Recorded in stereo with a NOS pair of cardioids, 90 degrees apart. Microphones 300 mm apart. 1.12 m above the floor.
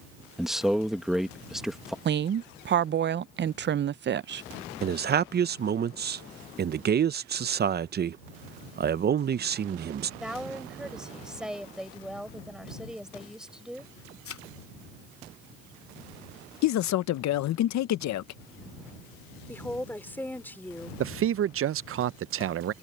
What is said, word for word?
And so the great Mister Fox. Clean, parboil, and trim the fish. In his happiest moments, in the gayest society, I have only seen him. Valor and courtesy say if they dwell within our city as they used to do. He's the sort of girl who can take a joke. Behold, I say unto you. The fever just caught the town and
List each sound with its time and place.
0.4 s a man speaking: straight ahead
2.0 s a woman speaking: 40° right
4.8 s a man speaking: 35° right
10.2 s a woman speaking: straight ahead
14.2 s a thud: 50° left
16.6 s a man speaking: 65° left
19.5 s a woman speaking: 5° left
21.0 s a man speaking: 45° right